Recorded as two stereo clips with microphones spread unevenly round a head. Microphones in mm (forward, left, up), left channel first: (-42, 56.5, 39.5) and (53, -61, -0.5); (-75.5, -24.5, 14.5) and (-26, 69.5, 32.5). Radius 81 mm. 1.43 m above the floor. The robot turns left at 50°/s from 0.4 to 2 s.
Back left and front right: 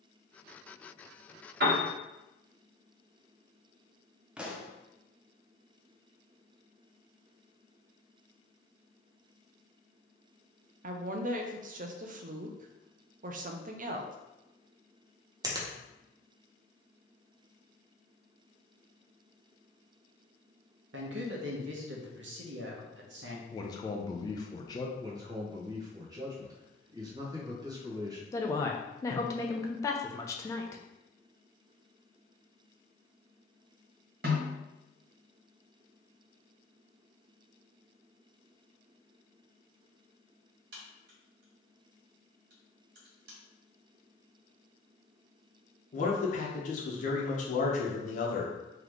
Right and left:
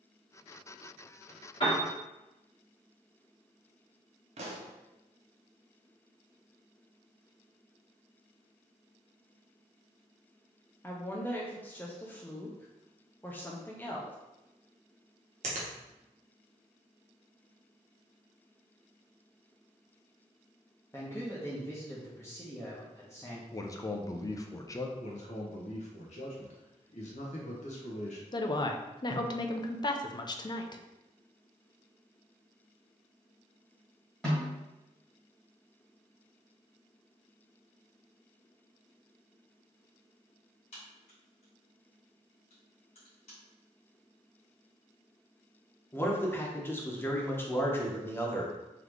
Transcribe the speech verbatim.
I wonder if it's just a fluke or something else. Vancouver then visited the Presidio at San... What is called belief or ju- what is called belief or judgment is nothing but this relation. So do I, and I hope to make him confess as much tonight. One of the packages was very much larger than the other.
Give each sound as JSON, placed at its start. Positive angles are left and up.
{"t": 1.6, "sound": "a piano", "azimuth_deg": -65, "distance_m": 2.0}
{"t": 4.4, "sound": "a pop", "azimuth_deg": 25, "distance_m": 0.6}
{"t": 10.8, "sound": "a woman speaking", "azimuth_deg": -50, "distance_m": 0.5}
{"t": 15.4, "sound": "a finger snap", "azimuth_deg": 15, "distance_m": 0.8}
{"t": 20.9, "sound": "a man speaking", "azimuth_deg": -40, "distance_m": 1.0}
{"t": 23.5, "sound": "a man speaking", "azimuth_deg": 180, "distance_m": 0.6}
{"t": 25.0, "sound": "a man speaking", "azimuth_deg": -120, "distance_m": 1.4}
{"t": 28.3, "sound": "a woman speaking", "azimuth_deg": -170, "distance_m": 0.5}
{"t": 34.2, "sound": "a snare drum", "azimuth_deg": -25, "distance_m": 1.7}
{"t": 40.7, "sound": "a crack", "azimuth_deg": -75, "distance_m": 2.0}
{"t": 45.9, "sound": "a man speaking", "azimuth_deg": 170, "distance_m": 1.2}